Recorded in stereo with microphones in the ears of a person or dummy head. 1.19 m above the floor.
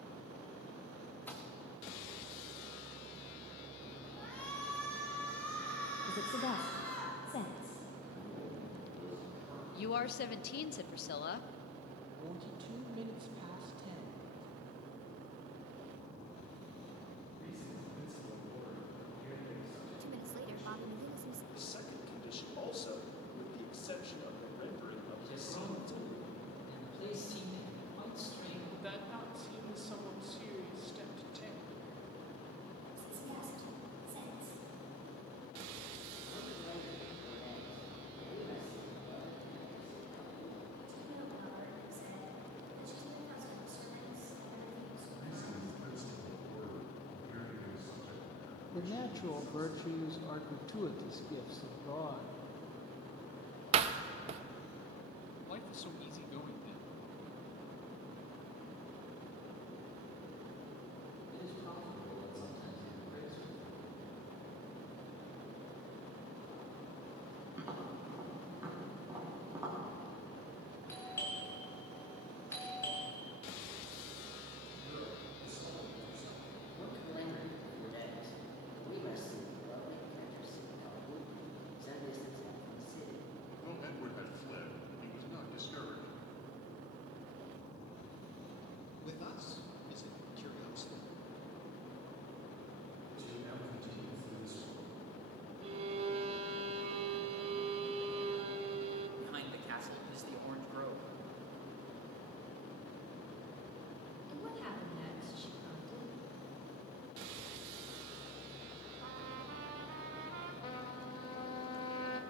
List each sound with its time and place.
1.3 s a microwave: 10° left (ahead or behind), 1.5 m
4.2 s a shout: 15° left (ahead or behind), 6.5 m
6.1 s a woman speaking: 30° left (ahead or behind), 0.8 m
8.0 s a man speaking: 10° right (ahead or behind), 6 m
9.7 s a woman speaking: 60° left (ahead or behind), 0.6 m
12.2 s a woman speaking: 30° right (ahead or behind), 1.2 m
17.4 s a man speaking: 5° left (ahead or behind), 5 m
20.0 s a woman speaking: 80° right, 0.6 m
21.5 s a man speaking: 35° left (ahead or behind), 1.7 m
25.2 s a man speaking: 45° left (ahead or behind), 4.5 m
28.7 s a woman speaking: centre (ahead or behind), 2 m
32.9 s a woman speaking: 25° right (ahead or behind), 7 m
36.3 s a man speaking: 25° left (ahead or behind), 2.5 m
40.9 s a woman speaking: 65° right (ahead or behind), 5 m
45.1 s a man speaking: 30° left (ahead or behind), 6 m
48.7 s a man speaking: 20° left (ahead or behind), 1.0 m
53.7 s a door slam: 35° right (ahead or behind), 0.7 m
55.4 s a man speaking: 50° left (ahead or behind), 0.9 m
61.3 s a man speaking: 20° left (ahead or behind), 4 m
67.5 s tapping: 15° right (ahead or behind), 3 m
70.9 s a doorbell: 15° left (ahead or behind), 2 m
74.7 s a man speaking: 60° right (ahead or behind), 5.5 m
76.8 s a man speaking: 30° left (ahead or behind), 3 m
83.5 s a man speaking: 25° left (ahead or behind), 2 m
89.0 s a man speaking: 45° left (ahead or behind), 2 m
93.1 s a man speaking: 25° right (ahead or behind), 4.5 m
95.6 s a violin: 30° right (ahead or behind), 0.8 m
99.2 s a man speaking: 70° right (ahead or behind), 1.6 m
104.3 s a woman speaking: 5° left (ahead or behind), 4.5 m
109.0 s a trumpet: 65° right (ahead or behind), 0.9 m
110.6 s a trumpet: 35° left (ahead or behind), 1.0 m